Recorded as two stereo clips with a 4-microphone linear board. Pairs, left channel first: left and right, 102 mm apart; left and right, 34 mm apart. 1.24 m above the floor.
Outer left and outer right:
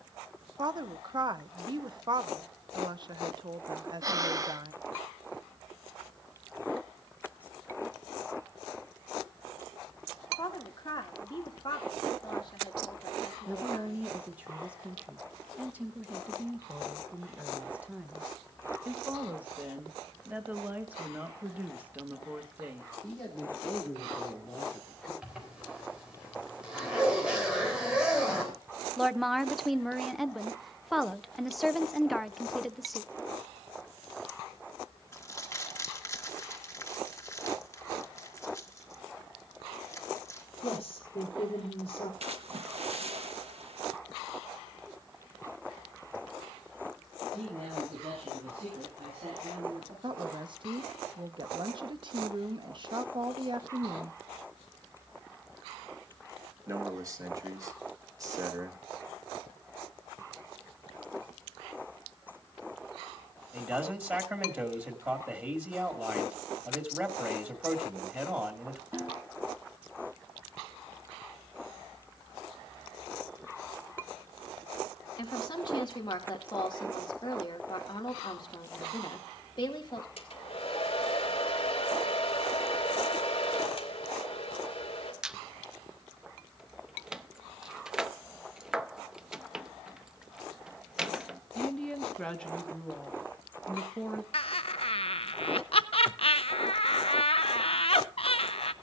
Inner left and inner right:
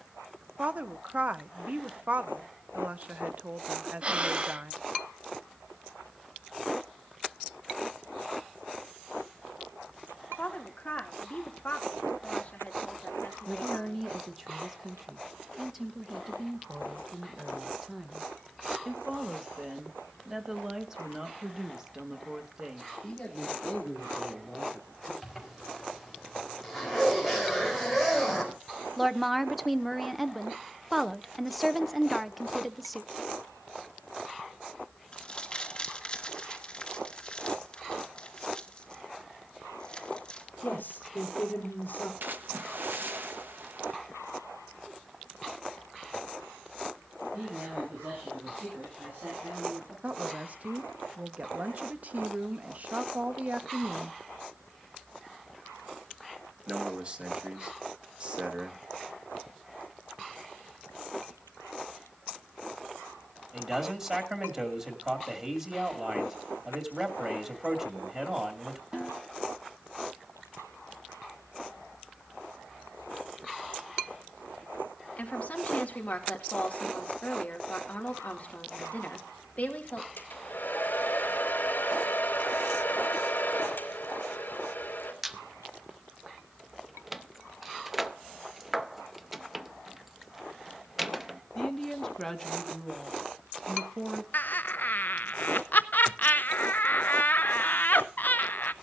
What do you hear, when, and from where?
0.6 s a woman speaking: 45° right (ahead or behind), 0.7 m
4.0 s breathing: 35° right (ahead or behind), 0.5 m
10.4 s a woman speaking: 40° left (ahead or behind), 2.5 m
13.4 s a woman speaking: 15° right (ahead or behind), 1.0 m
18.9 s a woman speaking: 15° right (ahead or behind), 1.6 m
23.0 s a man speaking: 5° left (ahead or behind), 3 m
25.2 s a zipper: 10° right (ahead or behind), 4 m
29.0 s a woman speaking: centre (ahead or behind), 0.6 m
35.1 s crumpling: 25° left (ahead or behind), 1.1 m
40.6 s a woman speaking: 65° left (ahead or behind), 3 m
42.2 s a splash: 70° right (ahead or behind), 1.1 m
47.3 s a man speaking: 65° right (ahead or behind), 9 m
50.0 s a woman speaking: 50° right (ahead or behind), 1.2 m
56.7 s a man speaking: 35° right (ahead or behind), 1.6 m
63.5 s a man speaking: 15° right (ahead or behind), 2.5 m
68.9 s a snare drum: 25° right (ahead or behind), 3 m
75.2 s a woman speaking: 45° left (ahead or behind), 2.5 m
80.2 s a hair dryer: 65° left (ahead or behind), 2.5 m
85.2 s a squeak: 5° right (ahead or behind), 0.6 m
91.5 s a woman speaking: 10° left (ahead or behind), 1.5 m
94.3 s laughter: 65° left (ahead or behind), 0.7 m